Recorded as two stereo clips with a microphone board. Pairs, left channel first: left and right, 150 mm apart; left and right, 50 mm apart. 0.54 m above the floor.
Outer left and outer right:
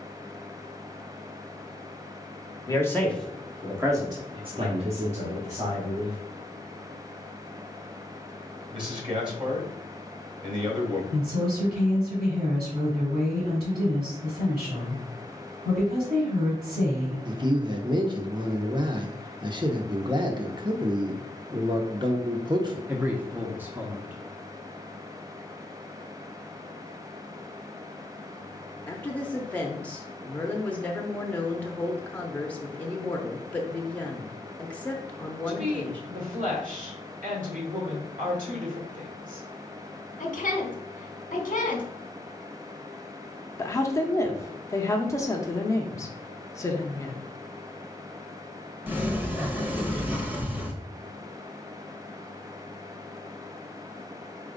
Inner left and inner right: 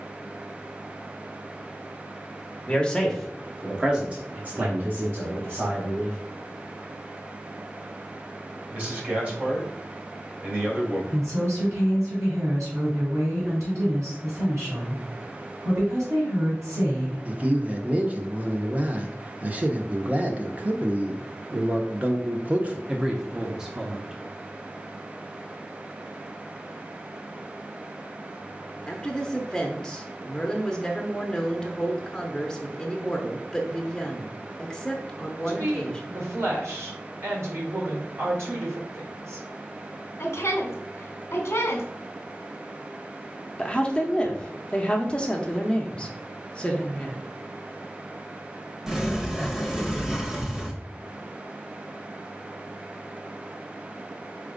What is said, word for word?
We are safe, for the present, exclaimed Jacinto with a sigh of relief. Missus Gaspard? And the other woman. And so Sir Kay and Sir Gaheris rode their way unto Dinas the Seneschal, for because they heard say, if you had mentioned on your ride, I should have been glad to accompany you, remarked Don Luis. A brief pause followed. After this event, Merlin was never more known to hold converse with any mortal but Viviane, except on one to occasion. To be the flesh and to be woman are two different things. I can't. I can't. But how do they live? They haven't a scent to their names, said Henriette.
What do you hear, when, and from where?
2.7 s a man speaking: 20° left (ahead or behind), 1.0 m; by 6.2 s 60° right (ahead or behind), 1.8 m
8.7 s a man speaking: 35° right (ahead or behind), 1.8 m
11.1 s a woman speaking: 75° right (ahead or behind), 3 m
17.2 s a man speaking: 30° right (ahead or behind), 0.8 m
22.9 s a man speaking: 10° right (ahead or behind), 0.7 m
28.9 s a woman speaking: 10° left (ahead or behind), 0.7 m
35.5 s a woman speaking: 60° right (ahead or behind), 2.0 m
40.2 s a woman speaking: 60° left (ahead or behind), 1.3 m
43.6 s a woman speaking: 20° left (ahead or behind), 0.7 m
48.9 s a sliding door: 10° right (ahead or behind), 0.8 m